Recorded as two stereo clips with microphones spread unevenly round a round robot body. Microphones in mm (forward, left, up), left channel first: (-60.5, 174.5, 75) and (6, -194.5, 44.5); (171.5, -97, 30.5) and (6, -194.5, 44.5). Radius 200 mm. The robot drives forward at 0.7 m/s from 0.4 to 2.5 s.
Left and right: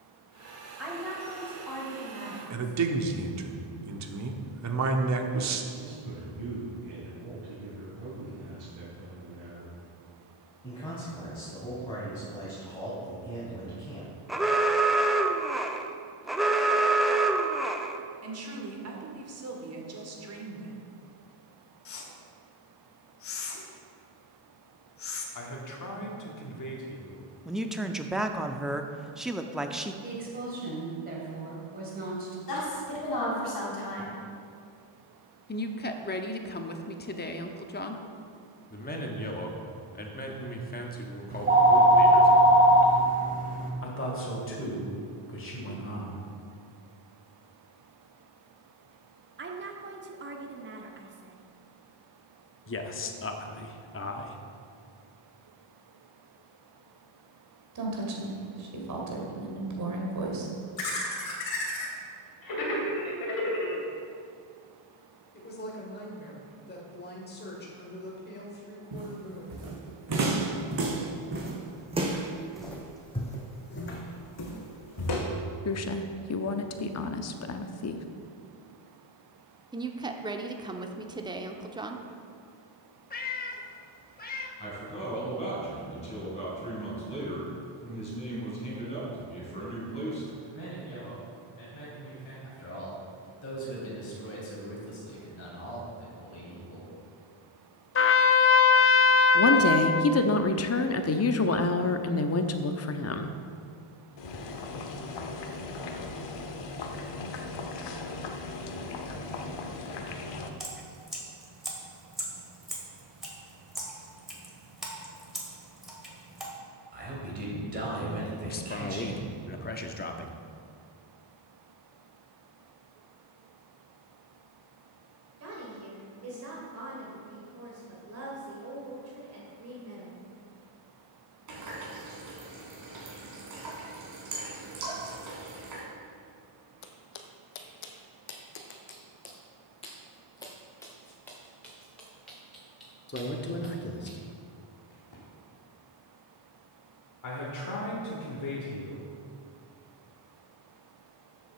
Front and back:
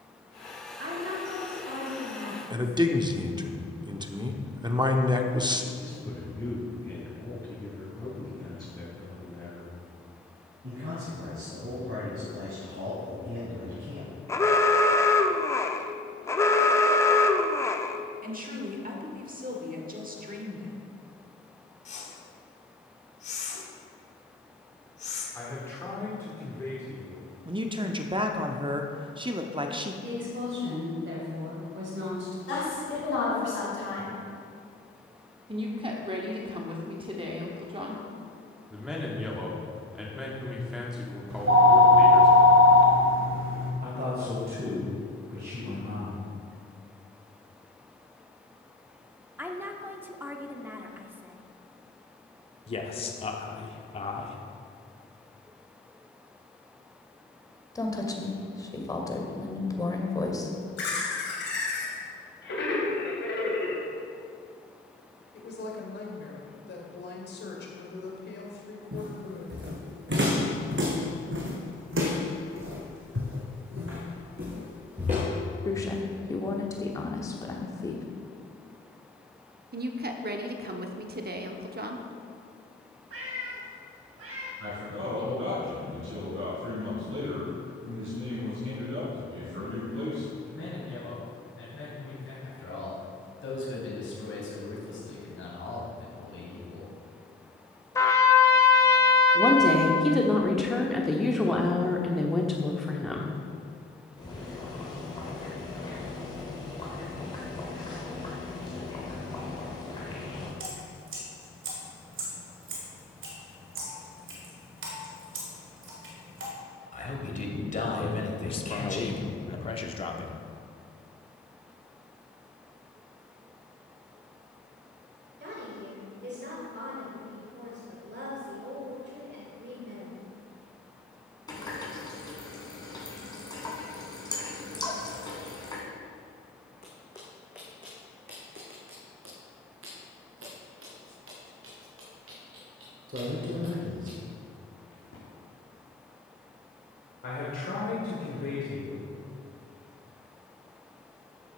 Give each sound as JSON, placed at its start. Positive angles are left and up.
{"t": 0.8, "sound": "a woman speaking", "azimuth_deg": -170, "distance_m": 4.0}
{"t": 2.5, "sound": "a man speaking", "azimuth_deg": -85, "distance_m": 1.2}
{"t": 5.8, "sound": "a man speaking", "azimuth_deg": -40, "distance_m": 4.0}
{"t": 10.6, "sound": "a man speaking", "azimuth_deg": 180, "distance_m": 2.5}
{"t": 14.3, "sound": "an alarm", "azimuth_deg": -5, "distance_m": 0.7}
{"t": 18.2, "sound": "a woman speaking", "azimuth_deg": -115, "distance_m": 2.0}
{"t": 21.9, "sound": "a whoosh", "azimuth_deg": 55, "distance_m": 1.2}
{"t": 25.4, "sound": "a man speaking", "azimuth_deg": 100, "distance_m": 1.7}
{"t": 27.4, "sound": "a man speaking", "azimuth_deg": -155, "distance_m": 0.7}
{"t": 30.0, "sound": "a woman speaking", "azimuth_deg": -145, "distance_m": 3.5}
{"t": 32.5, "sound": "a woman speaking", "azimuth_deg": 60, "distance_m": 4.5}
{"t": 35.5, "sound": "a woman speaking", "azimuth_deg": 155, "distance_m": 0.9}
{"t": 38.7, "sound": "a man speaking", "azimuth_deg": 120, "distance_m": 1.3}
{"t": 41.3, "sound": "a phone ringing", "azimuth_deg": -145, "distance_m": 1.9}
{"t": 43.8, "sound": "a man speaking", "azimuth_deg": 160, "distance_m": 2.5}
{"t": 49.4, "sound": "a woman speaking", "azimuth_deg": -70, "distance_m": 1.4}
{"t": 52.7, "sound": "a man speaking", "azimuth_deg": 60, "distance_m": 0.9}
{"t": 57.8, "sound": "a woman speaking", "azimuth_deg": -40, "distance_m": 2.5}
{"t": 60.8, "sound": "laughter", "azimuth_deg": 65, "distance_m": 3.0}
{"t": 65.3, "sound": "a woman speaking", "azimuth_deg": 35, "distance_m": 2.0}
{"t": 68.9, "sound": "footsteps", "azimuth_deg": -120, "distance_m": 3.5}
{"t": 75.7, "sound": "a woman speaking", "azimuth_deg": 85, "distance_m": 0.8}
{"t": 79.7, "sound": "a woman speaking", "azimuth_deg": -150, "distance_m": 1.0}
{"t": 83.1, "sound": "a cat meowing", "azimuth_deg": 170, "distance_m": 0.8}
{"t": 84.6, "sound": "a man speaking", "azimuth_deg": 175, "distance_m": 4.5}
{"t": 90.4, "sound": "a man speaking", "azimuth_deg": 65, "distance_m": 3.0}
{"t": 92.4, "sound": "a man speaking", "azimuth_deg": 45, "distance_m": 3.5}
{"t": 98.0, "sound": "a trumpet", "azimuth_deg": 80, "distance_m": 0.7}
{"t": 99.3, "sound": "a woman speaking", "azimuth_deg": 115, "distance_m": 0.8}
{"t": 104.2, "sound": "boiling", "azimuth_deg": 100, "distance_m": 1.0}
{"t": 110.6, "sound": "dripping", "azimuth_deg": -170, "distance_m": 2.0}
{"t": 116.9, "sound": "a man speaking", "azimuth_deg": -15, "distance_m": 3.0}
{"t": 118.4, "sound": "a man speaking", "azimuth_deg": 45, "distance_m": 0.8}
{"t": 125.4, "sound": "a woman speaking", "azimuth_deg": -125, "distance_m": 2.0}
{"t": 131.5, "sound": "a running tap", "azimuth_deg": -40, "distance_m": 3.0}
{"t": 136.8, "sound": "footsteps", "azimuth_deg": 100, "distance_m": 1.1}
{"t": 143.1, "sound": "a man speaking", "azimuth_deg": 160, "distance_m": 1.2}
{"t": 144.9, "sound": "a crack", "azimuth_deg": 55, "distance_m": 4.0}
{"t": 147.2, "sound": "a man speaking", "azimuth_deg": 65, "distance_m": 1.6}